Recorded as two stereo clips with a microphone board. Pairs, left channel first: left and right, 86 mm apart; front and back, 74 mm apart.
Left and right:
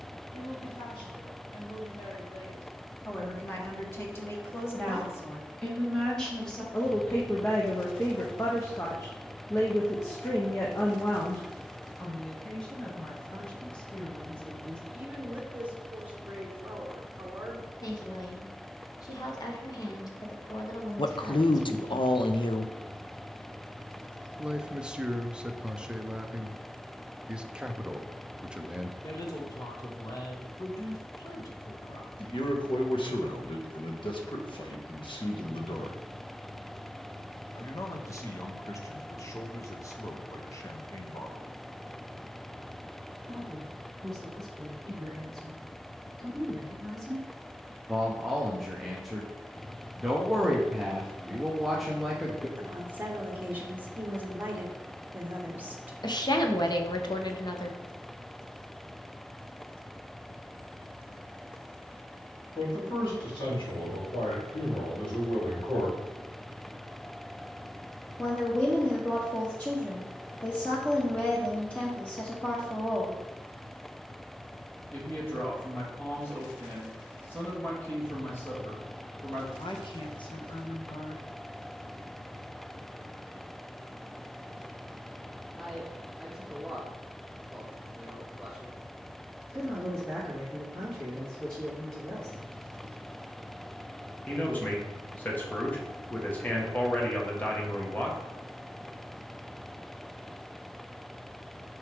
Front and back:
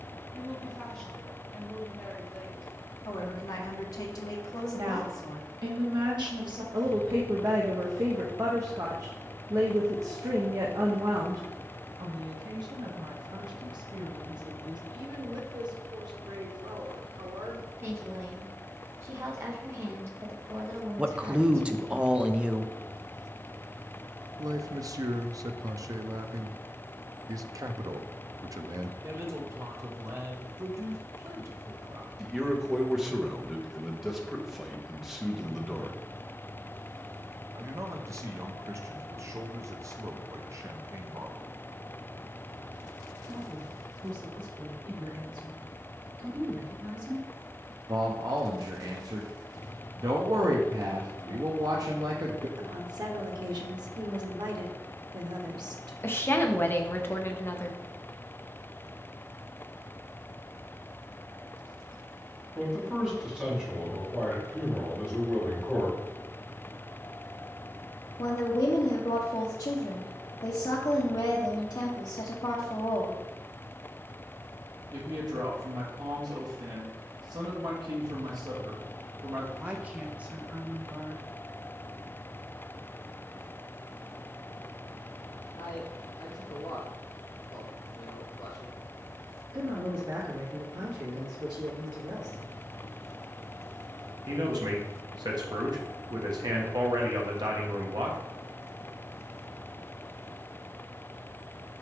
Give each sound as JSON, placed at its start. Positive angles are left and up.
{"t": 0.3, "sound": "a woman speaking", "azimuth_deg": 95, "distance_m": 2.0}
{"t": 3.0, "sound": "a woman speaking", "azimuth_deg": 30, "distance_m": 1.4}
{"t": 4.7, "sound": "a woman speaking", "azimuth_deg": 170, "distance_m": 1.8}
{"t": 6.7, "sound": "a woman speaking", "azimuth_deg": 145, "distance_m": 0.8}
{"t": 12.0, "sound": "a woman speaking", "azimuth_deg": 170, "distance_m": 1.4}
{"t": 14.9, "sound": "a woman speaking", "azimuth_deg": -160, "distance_m": 1.4}
{"t": 17.8, "sound": "a woman speaking", "azimuth_deg": 130, "distance_m": 1.1}
{"t": 21.0, "sound": "a man speaking", "azimuth_deg": 105, "distance_m": 0.6}
{"t": 24.4, "sound": "a man speaking", "azimuth_deg": -165, "distance_m": 0.5}
{"t": 29.0, "sound": "a man speaking", "azimuth_deg": 135, "distance_m": 1.2}
{"t": 32.2, "sound": "a man speaking", "azimuth_deg": 95, "distance_m": 1.0}
{"t": 37.5, "sound": "a man speaking", "azimuth_deg": 140, "distance_m": 0.9}
{"t": 43.2, "sound": "a woman speaking", "azimuth_deg": 175, "distance_m": 3.0}
{"t": 47.9, "sound": "a man speaking", "azimuth_deg": 180, "distance_m": 0.8}
{"t": 52.6, "sound": "a woman speaking", "azimuth_deg": -160, "distance_m": 1.2}
{"t": 56.0, "sound": "a woman speaking", "azimuth_deg": 55, "distance_m": 0.8}
{"t": 62.5, "sound": "a man speaking", "azimuth_deg": 100, "distance_m": 3.0}
{"t": 68.2, "sound": "a woman speaking", "azimuth_deg": 20, "distance_m": 0.9}
{"t": 74.9, "sound": "a man speaking", "azimuth_deg": 155, "distance_m": 1.8}
{"t": 79.5, "sound": "a woman speaking", "azimuth_deg": 110, "distance_m": 1.0}
{"t": 85.6, "sound": "a man speaking", "azimuth_deg": 0, "distance_m": 2.5}
{"t": 89.5, "sound": "a man speaking", "azimuth_deg": 165, "distance_m": 2.5}
{"t": 94.3, "sound": "a man speaking", "azimuth_deg": 160, "distance_m": 1.4}